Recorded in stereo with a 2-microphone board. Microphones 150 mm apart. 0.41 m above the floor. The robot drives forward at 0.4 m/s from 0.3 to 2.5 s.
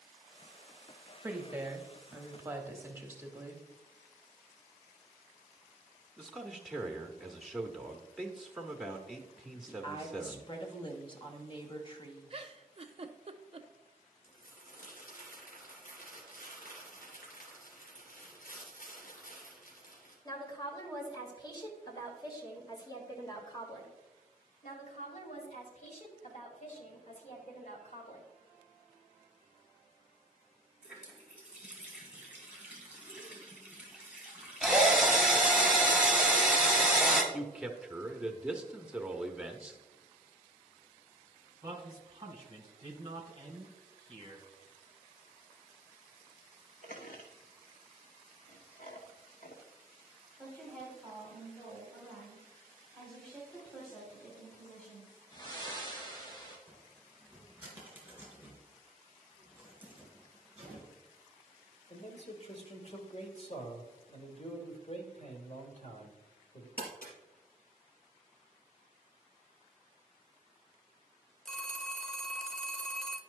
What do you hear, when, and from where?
1.2 s a woman speaking: 10° right (ahead or behind), 1.3 m; by 3.6 s 15° right (ahead or behind), 1.1 m
6.2 s a man speaking: centre (ahead or behind), 0.8 m
9.7 s a woman speaking: 35° left (ahead or behind), 1.1 m
12.3 s a giggle: 40° right (ahead or behind), 0.5 m
14.2 s crumpling: 75° left (ahead or behind), 2.5 m
20.2 s a woman speaking: 30° left (ahead or behind), 1.9 m
24.6 s a woman speaking: 60° left (ahead or behind), 1.8 m
30.8 s a running tap: 10° right (ahead or behind), 1.9 m
34.6 s a drill: 5° right (ahead or behind), 1.1 m
37.3 s a man speaking: 5° right (ahead or behind), 0.8 m
41.6 s a man speaking: 25° right (ahead or behind), 1.4 m
46.8 s a squeak: 70° left (ahead or behind), 1.4 m
50.4 s a woman speaking: 5° left (ahead or behind), 1.9 m
55.3 s breathing: 30° left (ahead or behind), 1.7 m
56.7 s a cupboard door: 15° right (ahead or behind), 2.5 m
61.9 s a man speaking: 50° left (ahead or behind), 1.3 m
66.8 s crumpling: 80° left, 3 m
71.5 s a phone ringing: 5° left (ahead or behind), 0.6 m